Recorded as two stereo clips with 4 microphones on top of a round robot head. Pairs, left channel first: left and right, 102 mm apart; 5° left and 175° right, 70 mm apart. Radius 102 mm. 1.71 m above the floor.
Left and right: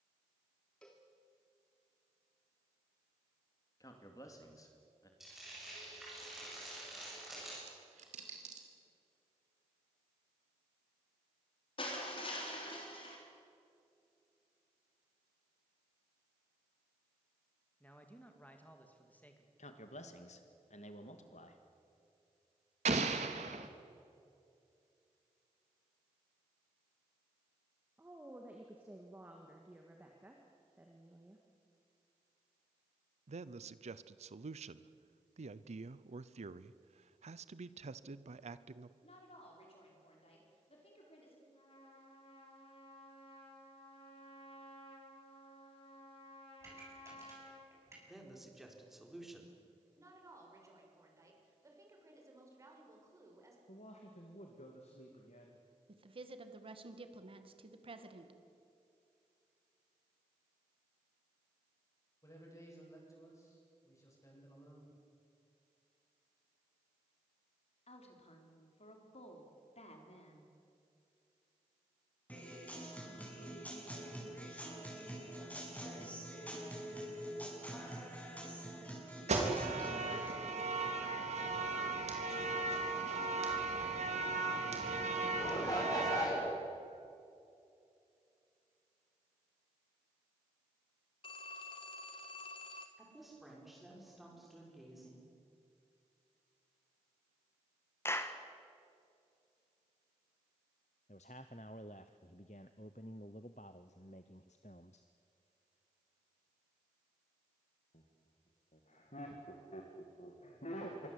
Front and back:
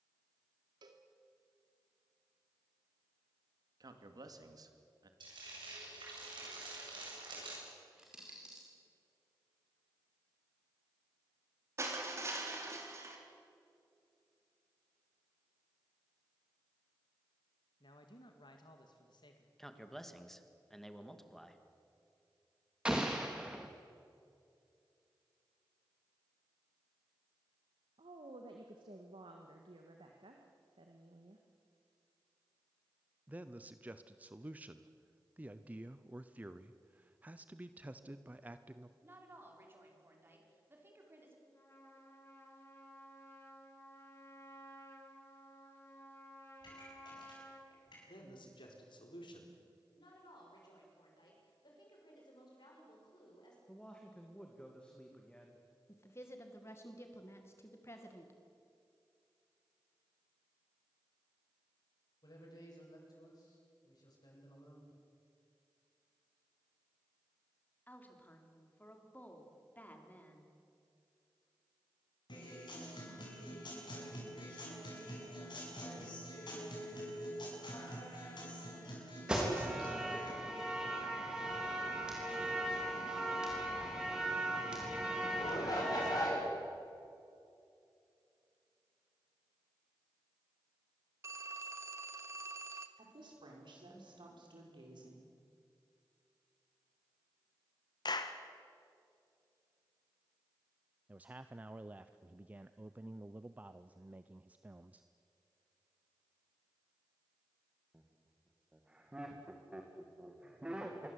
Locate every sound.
0.8 s a cowbell: 175° left, 1.8 m
3.8 s a man speaking: 155° left, 2.5 m
5.2 s frying: straight behind, 8 m
7.7 s a dropped coin: 95° right, 2.5 m
11.8 s crushing: 135° left, 4 m
17.8 s a man speaking: 15° left, 2 m
19.6 s a man speaking: 90° left, 2 m
22.9 s an explosion: 95° right, 1.3 m
28.0 s a woman speaking: 170° right, 1.6 m
33.3 s a man speaking: 105° right, 0.9 m
39.0 s a woman speaking: 125° left, 6 m
41.5 s a trumpet: 55° left, 5 m
46.6 s a pop: 25° right, 7.5 m
48.1 s a man speaking: 5° right, 4 m
50.0 s a woman speaking: 30° right, 6 m
53.7 s a man speaking: 80° left, 2.5 m
55.9 s a woman speaking: 55° right, 2.5 m
62.2 s a man speaking: 30° left, 9 m
67.9 s a woman speaking: 70° left, 4 m
72.3 s a guitar: 15° left, 7 m
79.3 s an alarm: 95° right, 3.5 m
85.4 s a shout: 35° left, 7 m
91.2 s a phone ringing: 140° left, 1.0 m
93.0 s a woman speaking: straight behind, 6 m
98.0 s a clap: 25° left, 1.4 m
101.1 s a man speaking: 115° left, 0.5 m
107.9 s laughter: 110° left, 2.5 m